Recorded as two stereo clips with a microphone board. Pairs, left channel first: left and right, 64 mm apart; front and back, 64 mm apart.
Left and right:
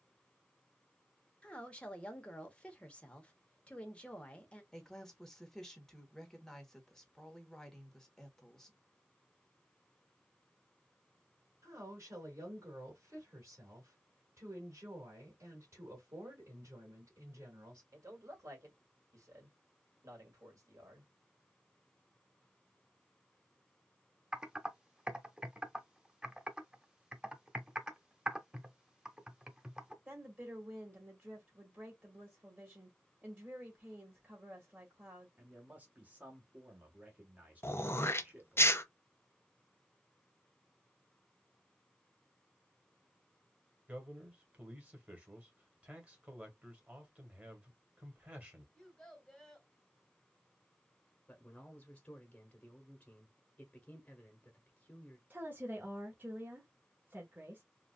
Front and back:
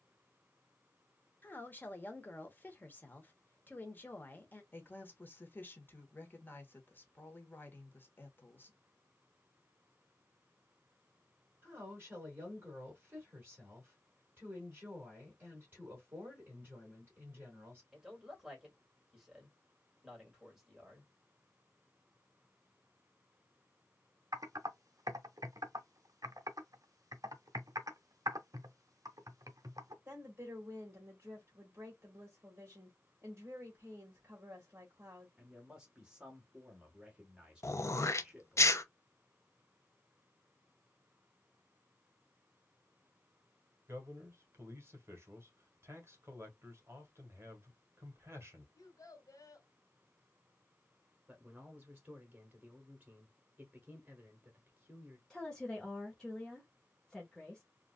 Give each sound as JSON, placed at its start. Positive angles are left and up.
{"t": 1.4, "sound": "a woman speaking", "azimuth_deg": 30, "distance_m": 1.1}
{"t": 4.7, "sound": "a woman speaking", "azimuth_deg": 15, "distance_m": 1.2}
{"t": 11.6, "sound": "a woman speaking", "azimuth_deg": -130, "distance_m": 2.0}
{"t": 17.9, "sound": "a man speaking", "azimuth_deg": -100, "distance_m": 2.0}
{"t": 24.3, "sound": "typing on a keyboard", "azimuth_deg": -165, "distance_m": 0.8}
{"t": 30.1, "sound": "a woman speaking", "azimuth_deg": -140, "distance_m": 1.9}
{"t": 35.4, "sound": "a man speaking", "azimuth_deg": -120, "distance_m": 1.2}
{"t": 37.6, "sound": "throat clearing", "azimuth_deg": 40, "distance_m": 0.6}
{"t": 43.9, "sound": "a man speaking", "azimuth_deg": -150, "distance_m": 1.7}
{"t": 48.8, "sound": "a child speaking", "azimuth_deg": 10, "distance_m": 1.7}
{"t": 51.3, "sound": "a man speaking", "azimuth_deg": 140, "distance_m": 1.0}
{"t": 55.3, "sound": "a woman speaking", "azimuth_deg": -70, "distance_m": 1.2}